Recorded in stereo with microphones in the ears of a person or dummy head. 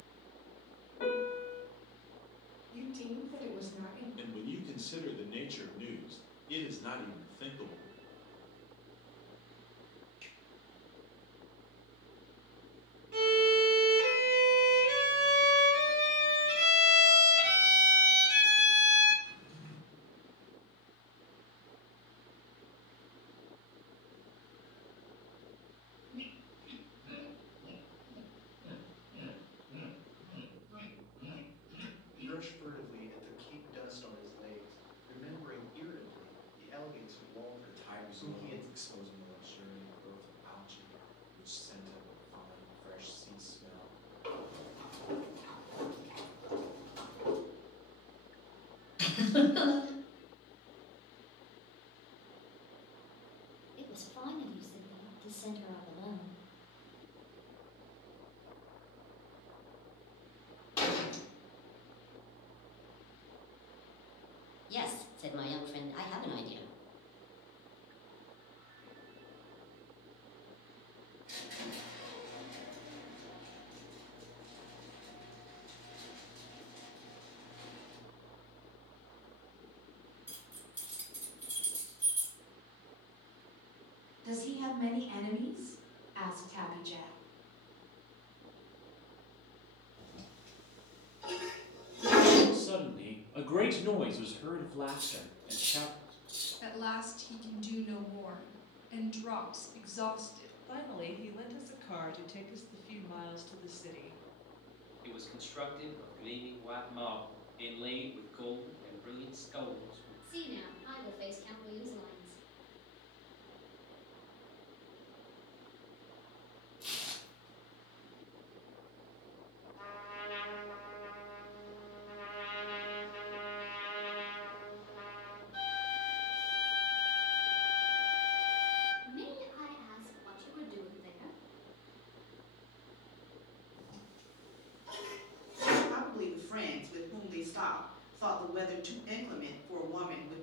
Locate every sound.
1.0 s a piano: 55° left (ahead or behind), 0.7 m
2.7 s a woman speaking: 35° right (ahead or behind), 0.9 m
4.2 s a man speaking: 25° left (ahead or behind), 0.6 m
10.2 s a finger snap: 55° right (ahead or behind), 1.4 m
13.1 s a violin: 50° right (ahead or behind), 0.5 m
19.2 s a drawer: 55° right (ahead or behind), 1.7 m
26.1 s a squeak: 65° right (ahead or behind), 1.0 m
32.2 s a man speaking: 15° left (ahead or behind), 1.0 m
37.6 s a man speaking: 80° right, 0.8 m
44.2 s breathing: 50° right (ahead or behind), 1.4 m
49.0 s a giggle: 10° left (ahead or behind), 0.7 m
53.8 s a woman speaking: 30° left (ahead or behind), 0.6 m
60.8 s a door slam: 15° left (ahead or behind), 1.1 m
64.7 s a woman speaking: 55° left (ahead or behind), 0.6 m
71.2 s a squeak: 45° right (ahead or behind), 1.4 m
80.3 s keys jangling: 10° right (ahead or behind), 1.3 m
84.2 s a woman speaking: 55° right (ahead or behind), 1.7 m
90.0 s a toilet flushing: 5° right (ahead or behind), 0.5 m
92.5 s a man speaking: centre (ahead or behind), 1.0 m
94.9 s cutlery clinking: 55° right (ahead or behind), 1.3 m
96.6 s a woman speaking: 65° left (ahead or behind), 0.6 m
100.7 s a woman speaking: 45° left (ahead or behind), 0.6 m
105.0 s a man speaking: centre (ahead or behind), 0.8 m
110.2 s a woman speaking: 40° right (ahead or behind), 1.2 m
116.8 s tearing paper: centre (ahead or behind), 0.5 m
119.8 s a trumpet: 10° left (ahead or behind), 0.8 m
125.5 s a flute: 35° left (ahead or behind), 0.8 m
129.0 s a woman speaking: 50° right (ahead or behind), 0.8 m
133.7 s a toilet flushing: 65° right (ahead or behind), 1.1 m
135.9 s a woman speaking: 55° right (ahead or behind), 1.0 m